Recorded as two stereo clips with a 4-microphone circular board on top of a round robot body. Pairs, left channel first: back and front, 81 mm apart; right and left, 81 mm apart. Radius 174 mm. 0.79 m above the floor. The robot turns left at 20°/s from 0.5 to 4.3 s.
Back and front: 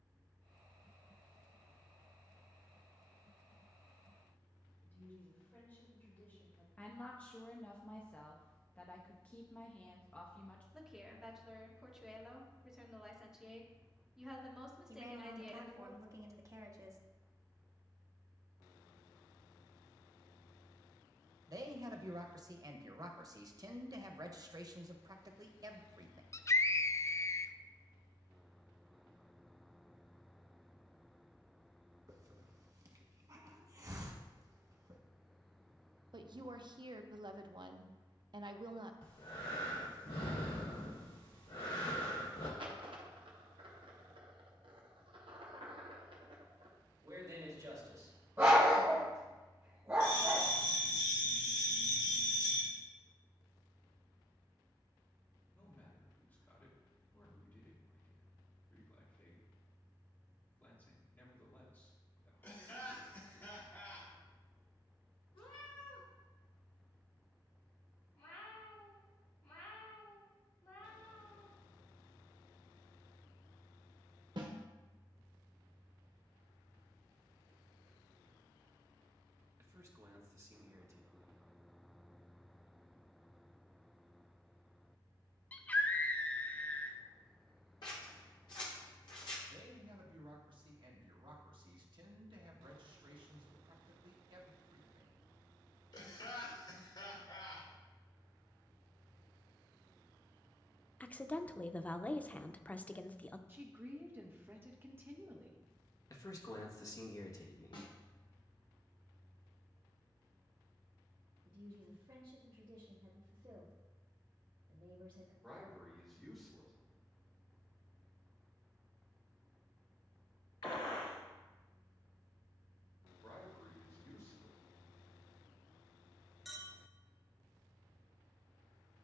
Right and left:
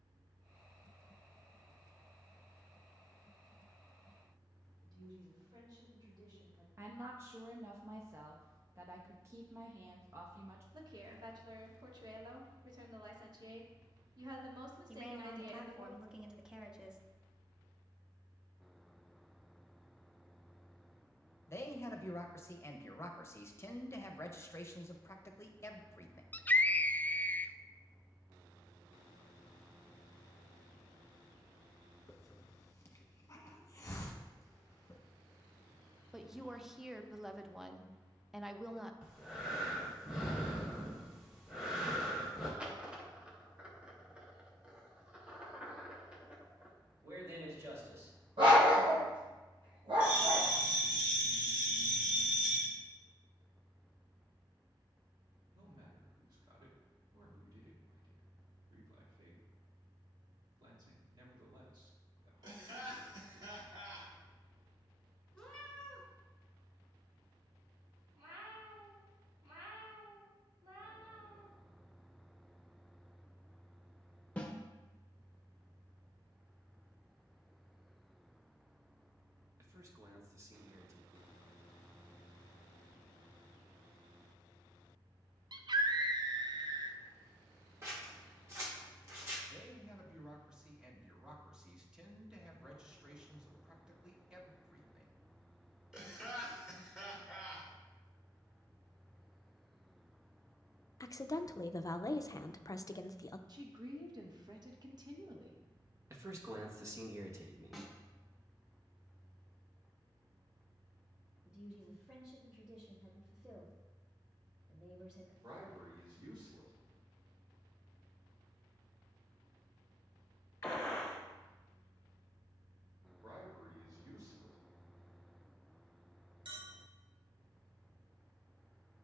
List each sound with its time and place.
4.8 s a woman speaking: 115° left, 3 m
6.8 s a woman speaking: 115° left, 0.9 m
10.7 s a woman speaking: 80° left, 1.5 m
14.9 s a woman speaking: 15° left, 1.0 m
21.5 s a man speaking: 35° right, 0.9 m
26.3 s a scream: 150° right, 0.5 m
32.1 s a hiss: 40° right, 1.1 m
36.1 s a woman speaking: 5° left, 0.7 m
39.0 s breathing: 170° left, 1.7 m
42.6 s a dropped coin: 10° left, 0.8 m
47.0 s a man speaking: 40° left, 3 m
48.4 s a dog barking: 65° left, 1.2 m
50.0 s a bell: 160° left, 3.5 m
55.5 s a man speaking: 115° left, 2.5 m
62.4 s laughter: 115° left, 3 m
65.3 s a cat meowing: 165° right, 1.2 m
68.2 s a cat meowing: 135° left, 1.5 m
74.4 s a snare drum: 15° right, 1.1 m
79.6 s a man speaking: 45° left, 1.4 m
85.5 s a scream: 110° left, 0.7 m
87.8 s scissors: 150° left, 0.6 m
89.5 s a man speaking: 10° left, 1.4 m
95.9 s laughter: 170° left, 3 m
101.0 s a woman speaking: 115° right, 0.6 m
103.5 s a woman speaking: 60° left, 1.2 m
106.1 s a man speaking: 140° left, 1.2 m
107.7 s a snare drum: straight behind, 1.2 m
111.5 s a woman speaking: 15° left, 1.5 m
115.4 s a man speaking: 90° left, 1.7 m
120.6 s a gunshot: 150° right, 1.3 m
123.2 s a man speaking: 130° left, 3 m
126.5 s a clink: 90° left, 1.6 m